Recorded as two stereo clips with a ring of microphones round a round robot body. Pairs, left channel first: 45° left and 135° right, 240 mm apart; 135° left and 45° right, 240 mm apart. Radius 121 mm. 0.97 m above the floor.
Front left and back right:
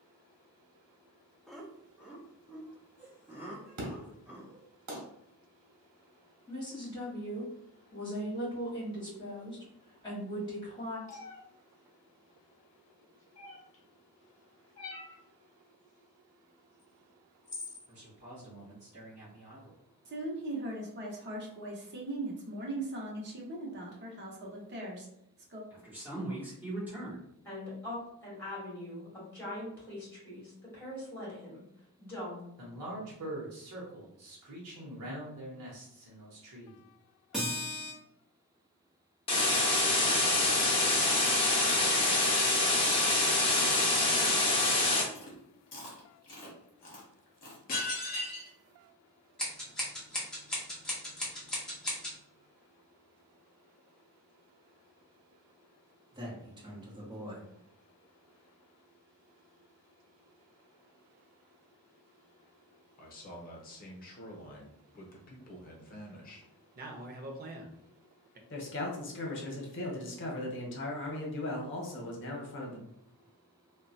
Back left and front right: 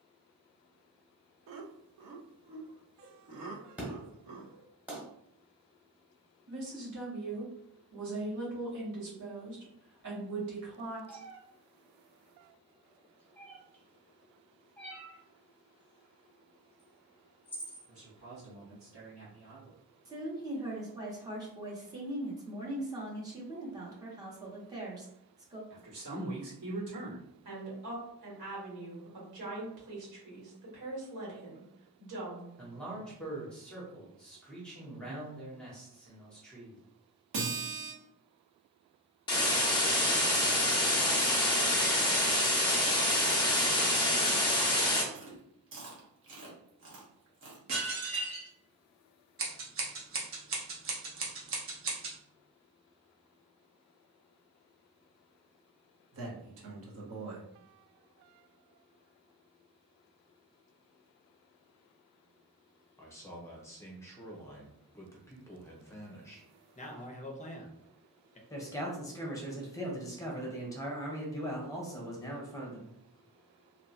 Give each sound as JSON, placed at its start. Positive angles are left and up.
{"t": 1.5, "sound": "laughter", "azimuth_deg": -45, "distance_m": 0.5}
{"t": 3.8, "sound": "an explosion", "azimuth_deg": -130, "distance_m": 1.1}
{"t": 6.5, "sound": "a woman speaking", "azimuth_deg": -30, "distance_m": 1.6}
{"t": 11.1, "sound": "a cat meowing", "azimuth_deg": 60, "distance_m": 0.9}
{"t": 17.9, "sound": "a man speaking", "azimuth_deg": -75, "distance_m": 1.8}
{"t": 20.1, "sound": "a woman speaking", "azimuth_deg": -115, "distance_m": 0.8}
{"t": 25.7, "sound": "a man speaking", "azimuth_deg": -50, "distance_m": 1.8}
{"t": 27.4, "sound": "a woman speaking", "azimuth_deg": -35, "distance_m": 1.9}
{"t": 32.6, "sound": "a man speaking", "azimuth_deg": -140, "distance_m": 0.8}
{"t": 37.3, "sound": "a guitar", "azimuth_deg": -45, "distance_m": 1.1}
{"t": 39.3, "sound": "a hiss", "azimuth_deg": 85, "distance_m": 0.5}
{"t": 45.1, "sound": "chewing", "azimuth_deg": -10, "distance_m": 1.2}
{"t": 47.7, "sound": "dishes clattering", "azimuth_deg": -10, "distance_m": 1.1}
{"t": 49.4, "sound": "scissors", "azimuth_deg": -40, "distance_m": 0.9}
{"t": 56.1, "sound": "a man speaking", "azimuth_deg": -65, "distance_m": 1.1}
{"t": 63.0, "sound": "a man speaking", "azimuth_deg": 60, "distance_m": 0.7}
{"t": 66.8, "sound": "a man speaking", "azimuth_deg": -175, "distance_m": 0.5}
{"t": 68.5, "sound": "a man speaking", "azimuth_deg": 60, "distance_m": 0.9}